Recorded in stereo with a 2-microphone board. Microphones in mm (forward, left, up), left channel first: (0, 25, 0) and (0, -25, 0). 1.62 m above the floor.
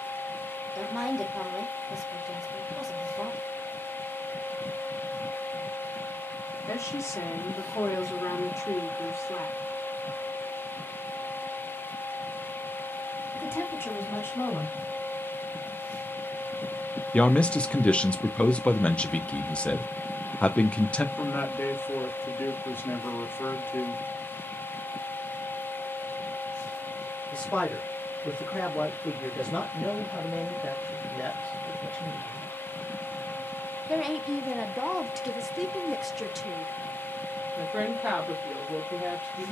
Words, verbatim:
Don't mind it, probably. This poor gentleman. It wasn't his fault. As she sang, the coils around the tree grew slack. The temperature was much lower. The armistice conditions proposed by the Mensheviki, he said, have been contempt. From that day forth, the Duke was never referred to. The spider, with the crab-like figure, does not know how to manufacture nets or catch meat. There ain't even a dog to give a sleeping mixture to. My friend Copperfield will perhaps be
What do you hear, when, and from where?
0.8 s a woman speaking: 5° right (ahead or behind), 1.9 m
6.7 s a woman speaking: 75° left (ahead or behind), 1.1 m
13.3 s a woman speaking: 50° left (ahead or behind), 3 m
17.1 s a man speaking: 25° left (ahead or behind), 0.7 m
21.2 s a man speaking: 50° left (ahead or behind), 1.1 m
27.3 s a man speaking: 20° left (ahead or behind), 1.4 m
33.9 s a woman speaking: 5° right (ahead or behind), 0.8 m
37.6 s a woman speaking: 25° right (ahead or behind), 1.8 m